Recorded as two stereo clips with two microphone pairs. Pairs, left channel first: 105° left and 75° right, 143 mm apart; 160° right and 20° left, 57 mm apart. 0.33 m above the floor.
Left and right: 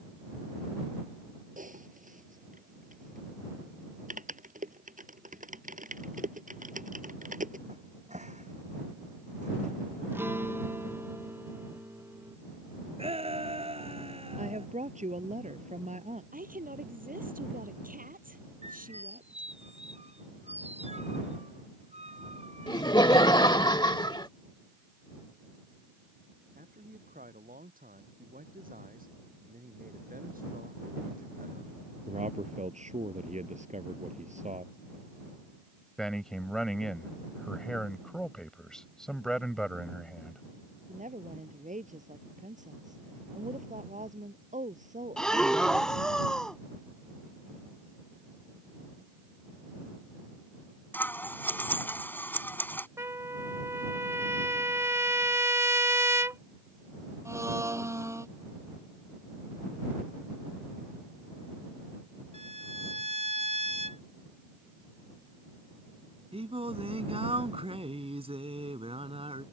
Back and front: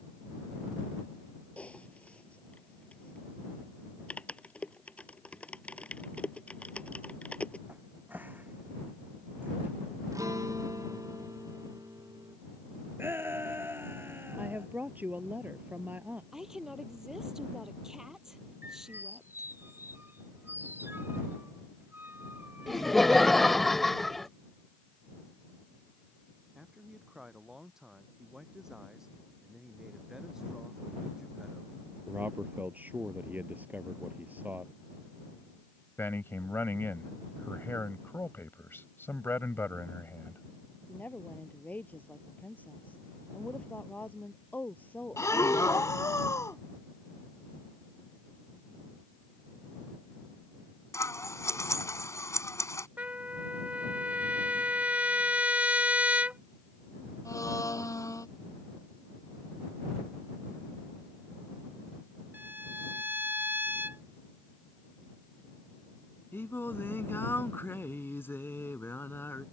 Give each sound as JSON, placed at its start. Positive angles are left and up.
{"t": 1.6, "sound": "typing on a keyboard", "azimuth_deg": -95}
{"t": 7.7, "sound": "a cupboard door", "azimuth_deg": -40}
{"t": 10.1, "sound": "a guitar", "azimuth_deg": 0}
{"t": 13.0, "sound": "a shout", "azimuth_deg": -30}
{"t": 14.4, "sound": "a woman speaking", "azimuth_deg": -40}
{"t": 16.3, "sound": "a woman speaking", "azimuth_deg": -65}
{"t": 18.6, "sound": "a squeak", "azimuth_deg": -35}
{"t": 22.7, "sound": "laughter", "azimuth_deg": 115}
{"t": 26.6, "sound": "a man speaking", "azimuth_deg": -65}
{"t": 32.1, "sound": "a man speaking", "azimuth_deg": -40}
{"t": 36.0, "sound": "a man speaking", "azimuth_deg": -170}
{"t": 40.9, "sound": "a woman speaking", "azimuth_deg": -100}
{"t": 45.2, "sound": "breathing", "azimuth_deg": -170}
{"t": 50.9, "sound": "scissors", "azimuth_deg": 180}
{"t": 53.0, "sound": "a trumpet", "azimuth_deg": -20}
{"t": 57.2, "sound": "a blender", "azimuth_deg": -145}
{"t": 62.3, "sound": "a violin", "azimuth_deg": -35}
{"t": 66.3, "sound": "singing", "azimuth_deg": -115}